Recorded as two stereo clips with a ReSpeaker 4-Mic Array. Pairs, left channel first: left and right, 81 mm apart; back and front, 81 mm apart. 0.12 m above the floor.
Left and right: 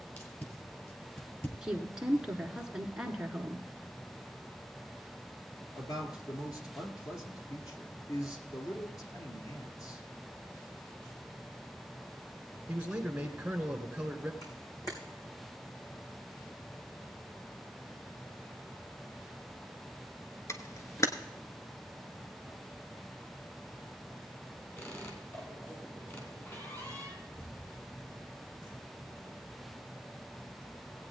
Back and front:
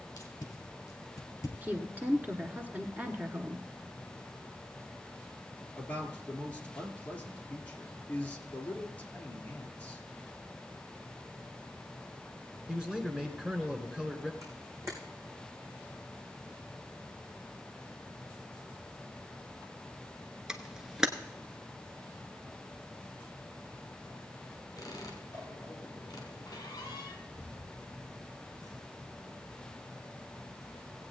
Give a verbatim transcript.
He would tend to her husband and her home. About the most unpleasant feature is the little tiny ants. He was later made colonel of the colored rifle.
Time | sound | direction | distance
0.2 | tape being pulled | 145° left | 2.5 m
1.6 | a woman speaking | 25° right | 1.3 m
5.8 | a man speaking | 115° left | 2.5 m
12.7 | a man speaking | 55° right | 1.7 m
14.4 | a camera shutter | 50° left | 3.5 m
20.5 | a camera shutter | 75° left | 0.9 m
24.8 | a squeak | 145° left | 2.5 m
27.3 | keys jangling | 135° left | 6 m